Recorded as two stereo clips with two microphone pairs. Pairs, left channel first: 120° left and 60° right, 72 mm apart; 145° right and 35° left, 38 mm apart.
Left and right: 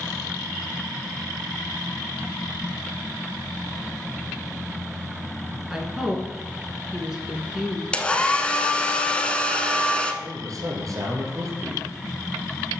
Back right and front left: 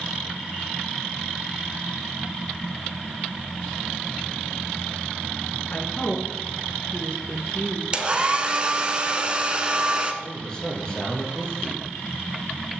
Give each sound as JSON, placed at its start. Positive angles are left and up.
{"t": 5.7, "sound": "a woman speaking", "azimuth_deg": -135, "distance_m": 1.9}
{"t": 7.9, "sound": "a hair dryer", "azimuth_deg": 65, "distance_m": 0.8}
{"t": 10.2, "sound": "a man speaking", "azimuth_deg": -75, "distance_m": 2.0}